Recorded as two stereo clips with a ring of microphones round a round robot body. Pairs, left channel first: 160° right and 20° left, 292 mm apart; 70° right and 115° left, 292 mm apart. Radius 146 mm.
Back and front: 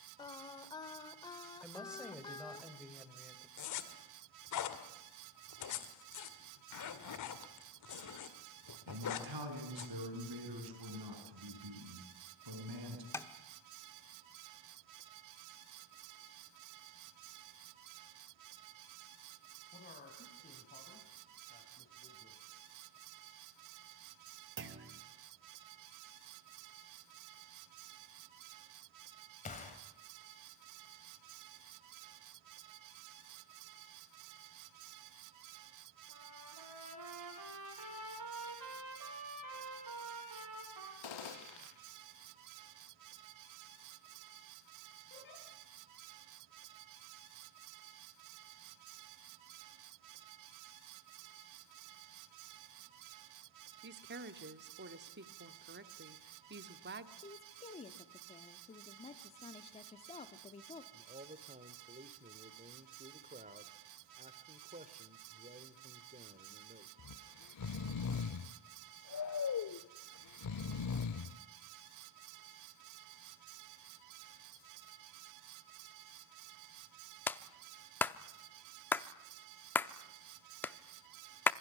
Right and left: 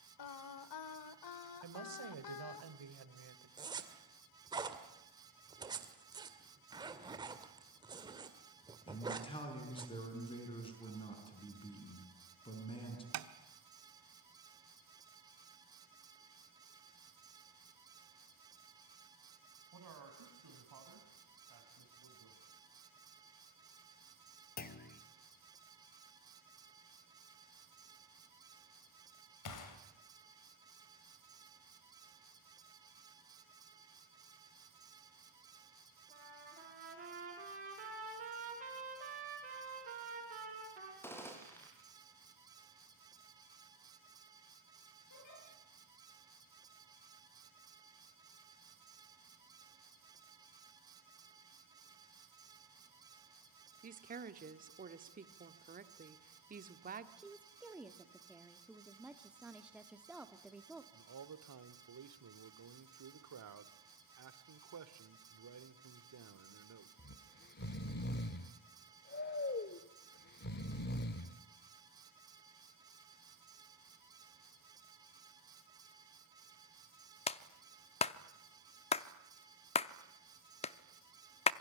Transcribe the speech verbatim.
I must say I do not envy Henrietta. In the Italians, their invaders were not to be beaten, for man to What are our troops doing, Father? That's Miss Woodruff. These carriages, or to speak more correctly, these wagons... He was furious at the fairy, who was as much astonished as herself at the result. And all the time, policemen were going through the crowd, asking questions and writing things down in their notes.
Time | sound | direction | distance
0.2 | singing | 80° right | 1.4 m
1.6 | a woman speaking | 110° left | 2 m
3.6 | a zipper | 175° right | 2.0 m
8.9 | a man speaking | 5° left | 6 m
13.1 | tapping | 125° left | 1.3 m
19.7 | a man speaking | 140° left | 3.5 m
24.6 | a clunk | 15° right | 1.3 m
29.4 | a gunshot | 90° right | 3 m
36.1 | a trumpet | 45° left | 6 m
41.0 | a gunshot | 150° right | 3.5 m
45.1 | a giggle | 100° right | 10 m
53.8 | a woman speaking | 60° left | 1.3 m
57.2 | a woman speaking | 170° right | 1.1 m
60.9 | a man speaking | 85° left | 1.4 m
67.0 | snoring | 125° right | 0.9 m
77.3 | a clap | 85° right | 0.7 m